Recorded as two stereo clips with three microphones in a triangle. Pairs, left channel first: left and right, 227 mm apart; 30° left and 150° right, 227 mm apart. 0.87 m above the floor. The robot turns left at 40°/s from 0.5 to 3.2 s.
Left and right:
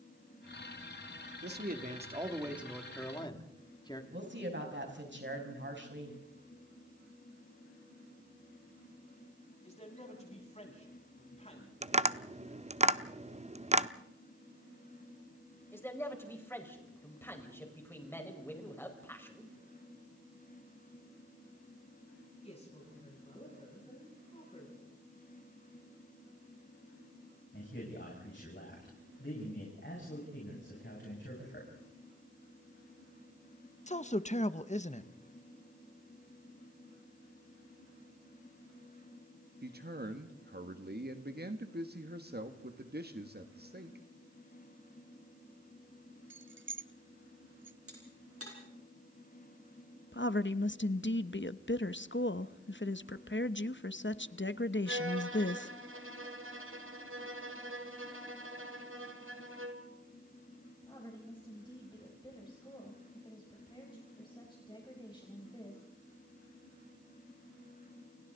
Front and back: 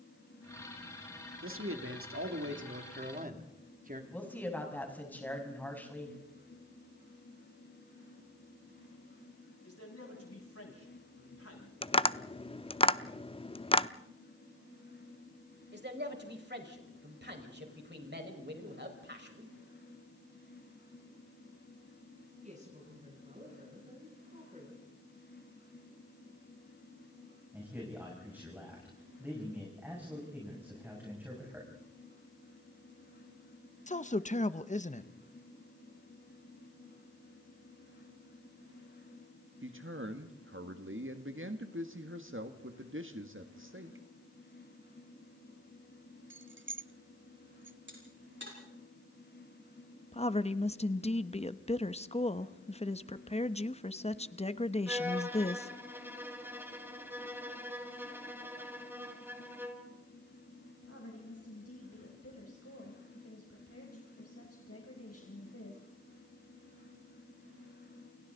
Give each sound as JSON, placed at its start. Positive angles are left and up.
{"t": 1.4, "sound": "a man speaking", "azimuth_deg": -130, "distance_m": 2.5}
{"t": 4.1, "sound": "a woman speaking", "azimuth_deg": -50, "distance_m": 6.0}
{"t": 9.6, "sound": "a man speaking", "azimuth_deg": 30, "distance_m": 8.5}
{"t": 11.8, "sound": "tapping", "azimuth_deg": -35, "distance_m": 0.6}
{"t": 15.7, "sound": "a man speaking", "azimuth_deg": 170, "distance_m": 5.0}
{"t": 22.4, "sound": "a woman speaking", "azimuth_deg": 155, "distance_m": 8.5}
{"t": 27.5, "sound": "a man speaking", "azimuth_deg": 130, "distance_m": 6.5}
{"t": 33.9, "sound": "a man speaking", "azimuth_deg": 60, "distance_m": 0.9}
{"t": 39.6, "sound": "a man speaking", "azimuth_deg": -130, "distance_m": 1.4}
{"t": 46.3, "sound": "keys jangling", "azimuth_deg": -120, "distance_m": 0.6}
{"t": 47.9, "sound": "a crack", "azimuth_deg": -110, "distance_m": 9.0}
{"t": 50.1, "sound": "a woman speaking", "azimuth_deg": 85, "distance_m": 0.9}
{"t": 54.9, "sound": "a violin", "azimuth_deg": -70, "distance_m": 2.5}
{"t": 60.8, "sound": "a woman speaking", "azimuth_deg": 20, "distance_m": 4.0}